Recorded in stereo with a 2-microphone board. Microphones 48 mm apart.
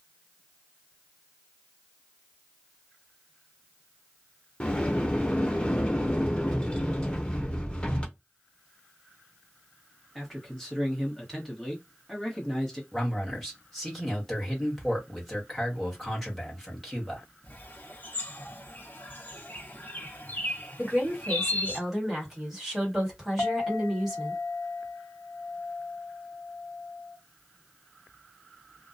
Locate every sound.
4.6 s a sliding door: 25° left (ahead or behind), 0.7 m
10.2 s a man speaking: 5° left (ahead or behind), 1.1 m
12.9 s a man speaking: 5° left (ahead or behind), 1.3 m
17.4 s a bird: 40° left (ahead or behind), 0.7 m
20.8 s a woman speaking: 15° right (ahead or behind), 1.6 m
23.4 s a clink: 75° left (ahead or behind), 0.6 m